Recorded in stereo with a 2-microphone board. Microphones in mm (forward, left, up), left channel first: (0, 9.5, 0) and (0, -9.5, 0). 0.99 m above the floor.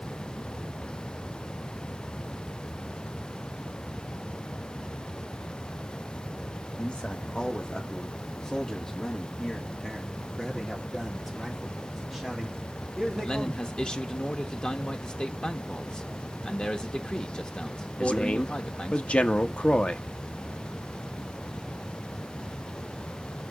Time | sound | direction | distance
6.8 | a man speaking | 50° left (ahead or behind) | 2.5 m
13.2 | a man speaking | 50° left (ahead or behind) | 0.8 m
18.0 | a man speaking | 80° left | 0.9 m